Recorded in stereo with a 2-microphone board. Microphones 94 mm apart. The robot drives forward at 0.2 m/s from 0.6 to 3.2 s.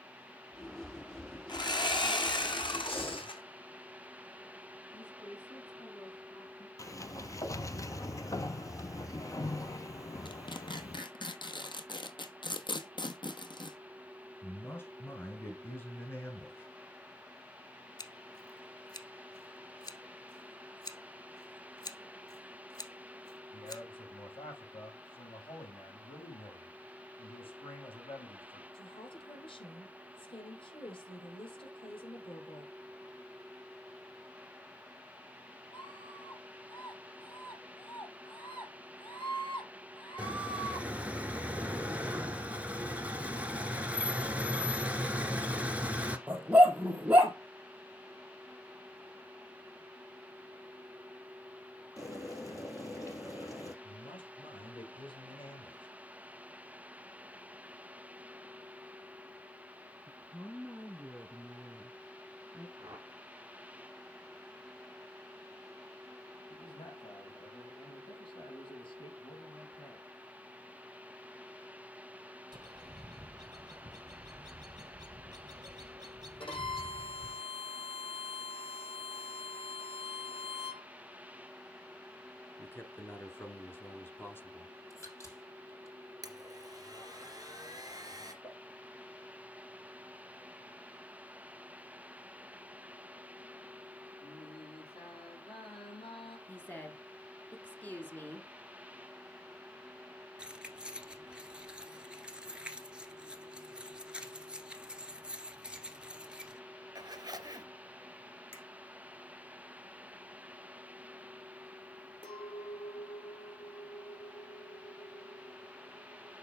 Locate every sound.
1.5 s sawing: 50° left (ahead or behind), 1.4 m; by 3.4 s 65° left (ahead or behind), 1.2 m
2.9 s breathing: 75° left (ahead or behind), 4 m
4.9 s a woman speaking: 35° left (ahead or behind), 3 m
6.8 s a sliding door: 35° left (ahead or behind), 0.6 m
10.2 s tearing paper: 55° left (ahead or behind), 0.9 m
14.4 s a man speaking: 20° left (ahead or behind), 1.6 m
18.0 s scissors: 45° left (ahead or behind), 1.2 m
23.5 s a man speaking: 70° left (ahead or behind), 5 m
28.7 s a woman speaking: 65° left (ahead or behind), 4.5 m
35.7 s a scream: 50° left (ahead or behind), 3 m
40.2 s a squeak: 15° right (ahead or behind), 1.1 m
46.3 s a dog barking: 15° right (ahead or behind), 1.5 m
52.0 s boiling: 35° left (ahead or behind), 2.5 m
53.8 s a man speaking: 60° left (ahead or behind), 4 m
60.1 s a woman speaking: centre (ahead or behind), 1.3 m
62.8 s a whoosh: 35° right (ahead or behind), 0.7 m
66.5 s a man speaking: 55° left (ahead or behind), 4.5 m
72.5 s a bird: 45° right (ahead or behind), 1.3 m
76.4 s a violin: 70° left (ahead or behind), 4.5 m
82.6 s a man speaking: 25° left (ahead or behind), 1.2 m
84.9 s a crack: 30° left (ahead or behind), 4 m
86.2 s a blender: 40° right (ahead or behind), 2.5 m
88.4 s a pop: 50° left (ahead or behind), 3.5 m
94.2 s singing: 70° left (ahead or behind), 4.5 m
96.5 s a woman speaking: 15° left (ahead or behind), 1.3 m
100.4 s keys jangling: 10° right (ahead or behind), 1.1 m
107.0 s a zipper: 45° right (ahead or behind), 0.7 m
108.5 s a finger snap: 70° left (ahead or behind), 5 m
112.2 s a clink: 70° left (ahead or behind), 2.5 m